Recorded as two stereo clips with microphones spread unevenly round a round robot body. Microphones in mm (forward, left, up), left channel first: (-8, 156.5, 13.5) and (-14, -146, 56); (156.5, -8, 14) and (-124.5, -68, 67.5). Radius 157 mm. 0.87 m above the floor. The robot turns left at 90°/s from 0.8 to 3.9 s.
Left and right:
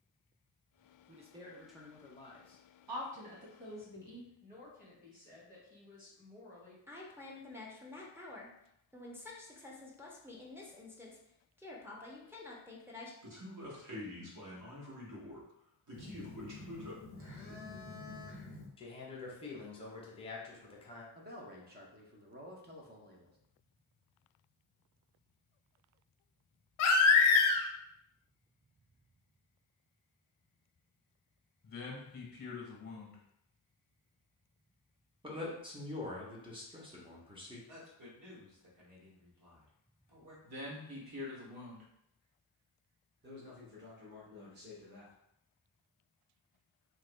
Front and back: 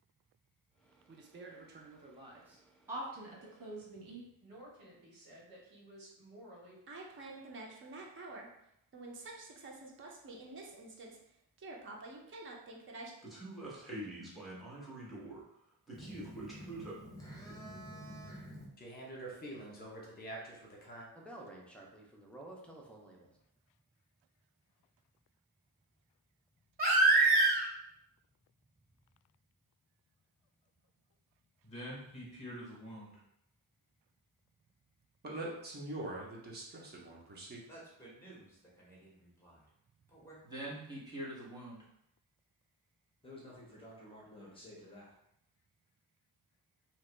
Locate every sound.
1.1 s a man speaking: 140° right, 0.5 m; by 2.6 s 75° left, 0.5 m
2.9 s a woman speaking: 80° right, 1.2 m; by 4.3 s 175° right, 1.2 m
4.4 s a woman speaking: 155° right, 1.5 m
6.9 s a woman speaking: straight behind, 0.6 m
13.2 s a man speaking: 70° right, 1.2 m
15.9 s a phone buzzing: 50° right, 0.8 m
18.8 s a man speaking: 35° left, 0.8 m
21.1 s a man speaking: 50° right, 0.6 m
26.8 s a baby crying: 135° left, 0.5 m
31.6 s a man speaking: 60° left, 0.9 m
35.2 s a man speaking: 160° right, 0.7 m
37.7 s a man speaking: 65° right, 1.4 m
40.4 s a man speaking: 90° right, 1.1 m
43.2 s a man speaking: 40° right, 0.8 m